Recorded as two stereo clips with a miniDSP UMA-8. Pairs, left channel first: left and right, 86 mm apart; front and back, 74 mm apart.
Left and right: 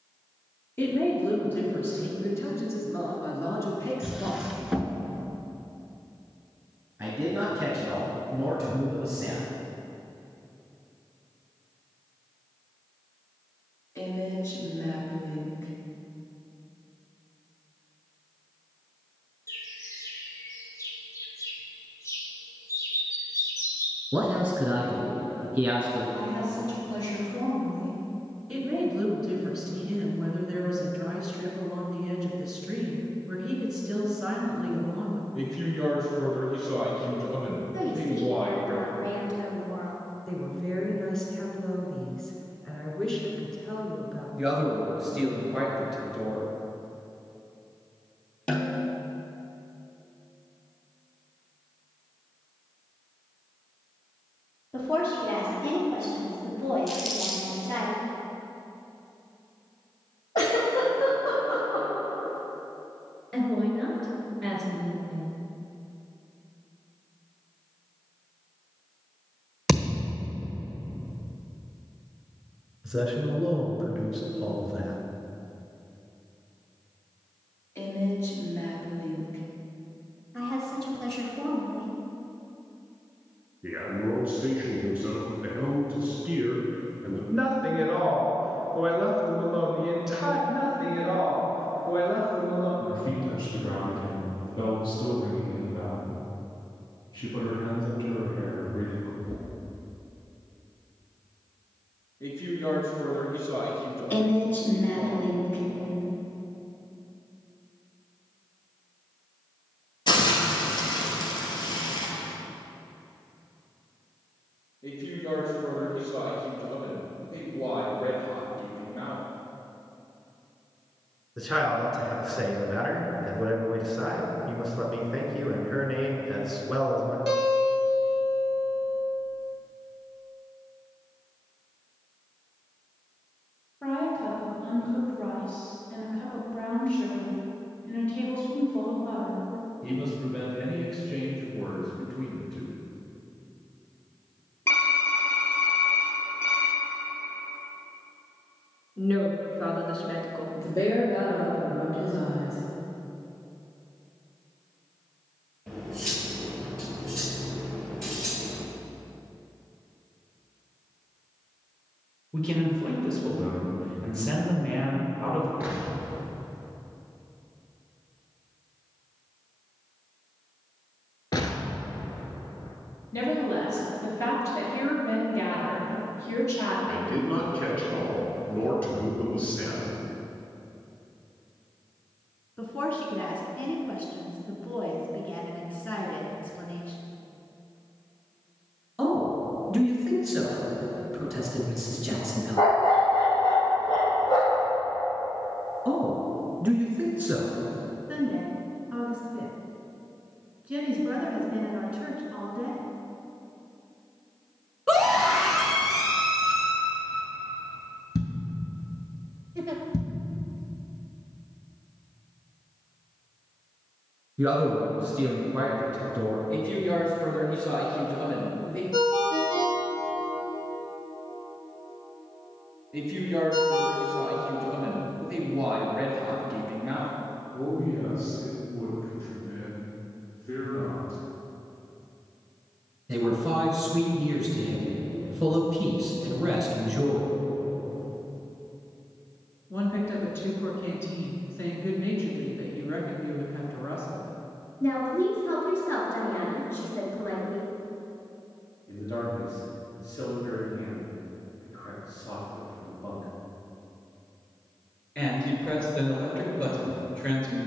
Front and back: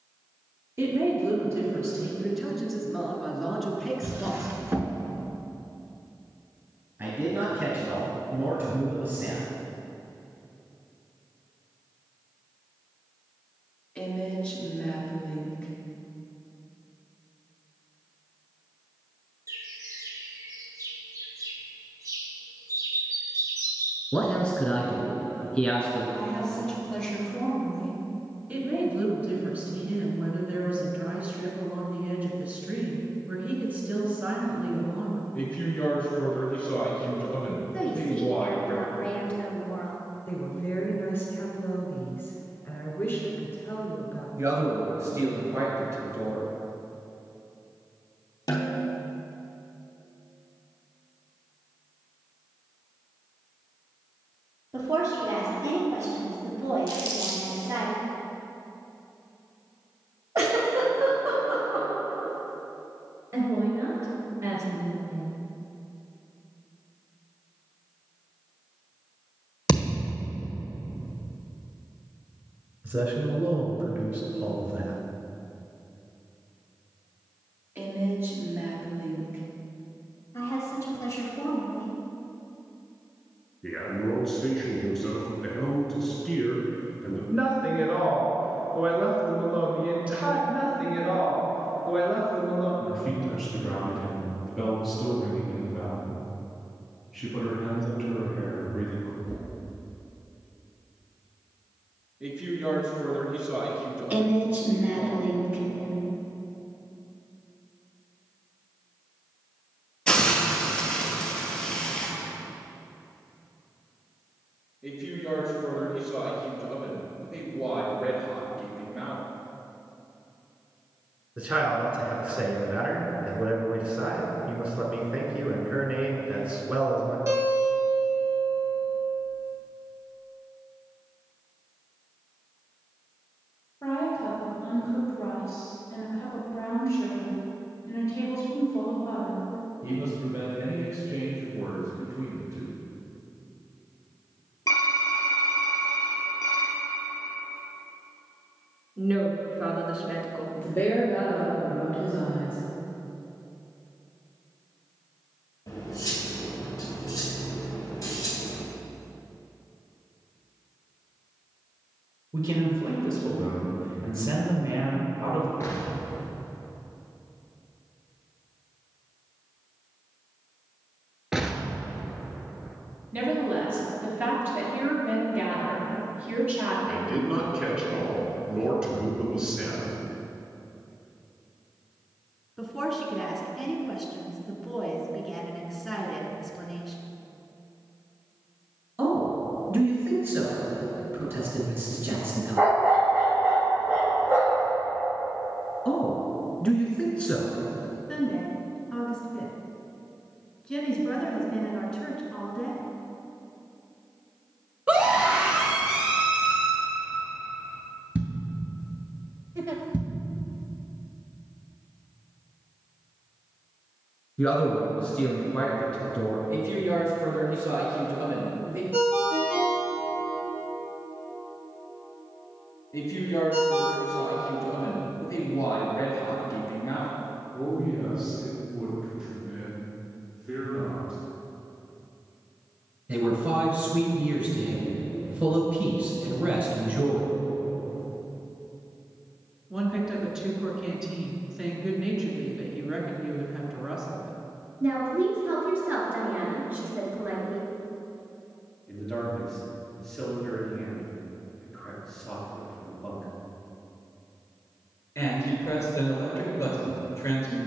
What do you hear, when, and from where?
0.8 s a woman speaking: 145° left, 1.8 m
2.2 s a man speaking: 90° left, 1.2 m
4.0 s a drawer: 170° right, 0.7 m
7.0 s a man speaking: 155° right, 1.3 m
13.9 s a woman speaking: 60° left, 1.5 m
19.5 s a bird: 140° left, 0.9 m
24.1 s a man speaking: 55° right, 1.2 m
26.1 s a woman speaking: 80° left, 2.0 m
28.5 s a woman speaking: 165° right, 1.6 m
35.3 s a man speaking: 5° left, 1.3 m
37.7 s a woman speaking: 65° left, 1.5 m
40.3 s a woman speaking: 10° left, 1.2 m
44.4 s a man speaking: 175° right, 1.9 m
48.5 s a snare drum: 15° left, 1.0 m
54.7 s a woman speaking: 145° left, 2 m
56.9 s crumpling: 175° left, 1.5 m
60.4 s a giggle: 130° left, 2.0 m
63.3 s a woman speaking: 175° left, 1.9 m
69.7 s a thud: straight ahead, 1.1 m
72.8 s a man speaking: 170° right, 1.2 m
77.8 s a woman speaking: 135° left, 1.6 m
80.3 s a woman speaking: straight ahead, 1.6 m
83.6 s a man speaking: 75° right, 1.5 m
87.3 s a woman speaking: 165° right, 1.1 m
90.5 s a woman speaking: 90° left, 1.4 m
92.8 s a man speaking: 90° left, 1.8 m
99.3 s knocking: 100° left, 1.9 m
102.2 s a man speaking: 115° left, 1.3 m
104.1 s a woman speaking: 140° left, 1.2 m
110.1 s a hiss: 75° left, 1.0 m
114.8 s a man speaking: 100° left, 2 m
121.4 s a man speaking: 175° left, 1.1 m
127.3 s a guitar: 175° right, 1.8 m
133.8 s a woman speaking: 20° left, 1.9 m
139.8 s a man speaking: 175° left, 1.8 m
144.7 s typing on a keyboard: 30° left, 1.0 m
149.0 s a woman speaking: 145° left, 1.1 m
150.6 s a woman speaking: 50° left, 1.7 m
155.7 s cutlery clinking: 5° left, 1.6 m
162.3 s a man speaking: 165° left, 2.0 m
165.6 s an explosion: 25° right, 1.4 m
171.3 s an explosion: 100° left, 0.7 m
173.1 s a woman speaking: 125° left, 1.9 m
176.9 s a man speaking: 125° left, 1.6 m
182.6 s a woman speaking: 90° left, 1.1 m
189.0 s a man speaking: 175° right, 2 m
192.6 s a dog barking: 120° left, 1.9 m
195.8 s a man speaking: 55° right, 1.2 m
198.1 s a woman speaking: 55° right, 1.2 m
204.9 s a scream: 175° left, 1.7 m
208.2 s a thud: 115° left, 0.9 m
209.6 s a giggle: 140° right, 0.7 m
214.4 s a man speaking: 50° right, 1.2 m
216.5 s a man speaking: 155° left, 1.7 m
218.9 s a ringtone: 120° left, 1.4 m
222.9 s a man speaking: 5° right, 1.6 m
227.5 s a man speaking: 110° left, 1.9 m
233.1 s a man speaking: 170° right, 1.6 m
239.7 s a woman speaking: 105° left, 1.2 m
244.8 s a woman speaking: 130° left, 1.7 m
248.9 s a man speaking: 85° left, 2 m
255.2 s a man speaking: 20° left, 1.8 m